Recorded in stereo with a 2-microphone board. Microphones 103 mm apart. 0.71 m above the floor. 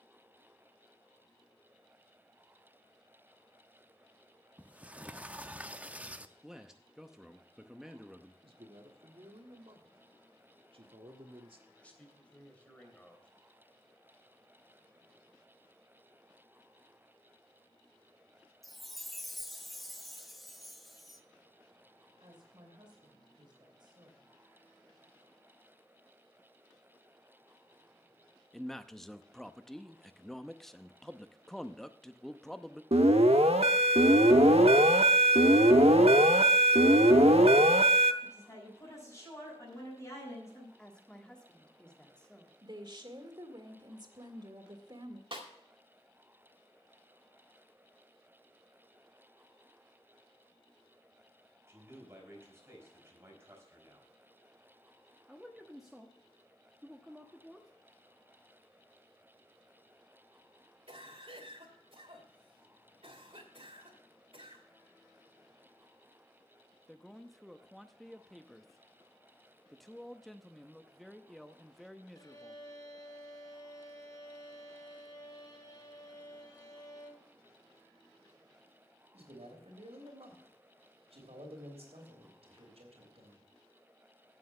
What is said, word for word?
Last, Guthrum, the commander of the... He's been at it for nearly a month. Chief Ordnance, you're speaking in the hearing of... As my husband, is that so? In matters of property, economics, and public conduct, it will probably... Is that you put us ashore on one of the islands? Ask my husband, is that so? They share the rank and splendor of the family. She knew by Rachel's face that she might trust her now. I want to consult. You will come up at once? They're going through a quantity of papers. The two old gentlemen look very ill and very miserable. He's been out for nearly a month. She followed them in stealthily to hear judgment day.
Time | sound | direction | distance
4.6 | a sliding door | 15° right (ahead or behind) | 0.5 m
6.4 | a man speaking | 5° right (ahead or behind) | 0.7 m
8.4 | a man speaking | 60° right (ahead or behind) | 1.5 m
11.8 | a man speaking | 10° left (ahead or behind) | 3 m
18.6 | a chime | centre (ahead or behind) | 0.7 m
22.2 | a woman speaking | 50° right (ahead or behind) | 2.5 m
28.5 | a man speaking | 5° left (ahead or behind) | 0.5 m
32.9 | an alarm | 80° right | 0.8 m
38.2 | a woman speaking | 25° left (ahead or behind) | 6 m
40.8 | a woman speaking | 10° left (ahead or behind) | 1.8 m
42.6 | a woman speaking | 45° right (ahead or behind) | 1.8 m
45.3 | a snare drum | 55° right (ahead or behind) | 2 m
51.7 | a man speaking | 25° right (ahead or behind) | 5 m
55.3 | a man speaking | centre (ahead or behind) | 1.0 m
60.9 | a cough | 65° right (ahead or behind) | 2.5 m
66.9 | a man speaking | centre (ahead or behind) | 0.6 m
72.2 | a violin | 40° left (ahead or behind) | 2 m
79.1 | a man speaking | 80° right | 3.5 m